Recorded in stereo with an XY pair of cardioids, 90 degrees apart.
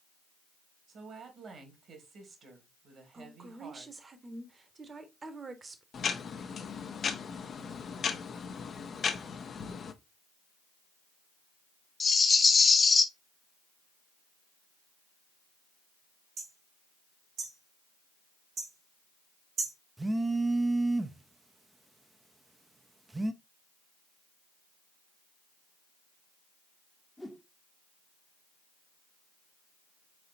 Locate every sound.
0.9 s a woman speaking: 60° right, 2.0 m
3.1 s a woman speaking: 35° right, 1.1 m
5.9 s ticking: 55° left, 0.6 m
12.0 s a rattle: 40° left, 0.9 m
16.4 s hammering: 70° right, 2.0 m
20.0 s a phone buzzing: 20° right, 0.5 m
27.2 s a whoosh: 10° left, 0.8 m